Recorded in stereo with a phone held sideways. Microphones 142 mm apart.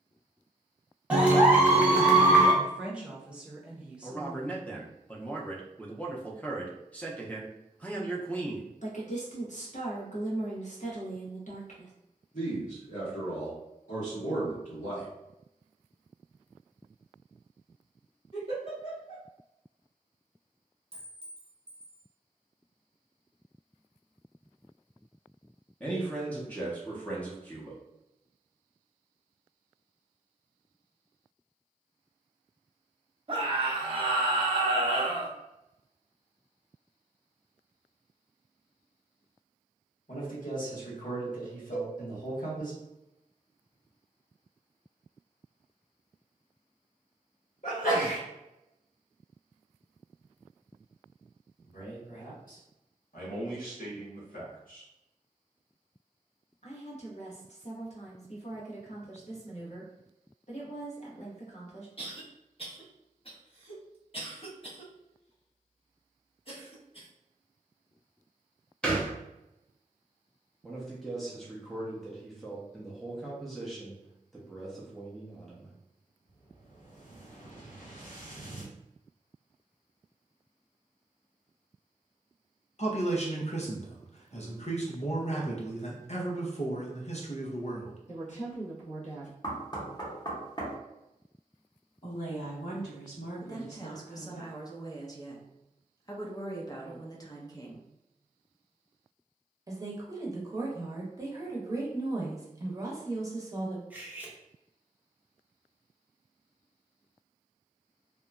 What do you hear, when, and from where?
1.1 s a clap: 10° right (ahead or behind), 0.7 m
2.6 s a woman speaking: 10° right (ahead or behind), 0.8 m
4.0 s a man speaking: 10° left (ahead or behind), 0.5 m
8.8 s a woman speaking: 55° left (ahead or behind), 0.8 m
12.3 s a man speaking: 65° left (ahead or behind), 1.4 m
18.3 s a giggle: 50° left (ahead or behind), 1.8 m
20.9 s a clink: 45° right (ahead or behind), 0.7 m
25.8 s a man speaking: 10° left (ahead or behind), 0.6 m
33.3 s a scream: 35° right (ahead or behind), 0.9 m
40.1 s a man speaking: 70° left (ahead or behind), 1.4 m
41.7 s a cowbell: 60° left (ahead or behind), 0.8 m
47.6 s a sneeze: 65° left (ahead or behind), 1.6 m
51.6 s a man speaking: 70° left (ahead or behind), 1.7 m
53.1 s a man speaking: 80° left, 0.9 m
56.6 s a woman speaking: 50° left (ahead or behind), 1.0 m
62.0 s a cough: 40° left (ahead or behind), 1.2 m
68.8 s a thud: 5° left (ahead or behind), 0.7 m
70.6 s a man speaking: centre (ahead or behind), 0.6 m
76.2 s an explosion: 70° left (ahead or behind), 0.7 m
82.8 s a man speaking: 50° left (ahead or behind), 0.5 m
88.1 s a woman speaking: 55° left (ahead or behind), 1.0 m
89.4 s knocking: 30° left (ahead or behind), 0.7 m
92.0 s a woman speaking: 55° left (ahead or behind), 1.2 m
93.4 s a woman speaking: 25° left (ahead or behind), 0.5 m
99.7 s a woman speaking: 25° right (ahead or behind), 0.7 m
103.9 s cutlery clinking: 10° right (ahead or behind), 0.6 m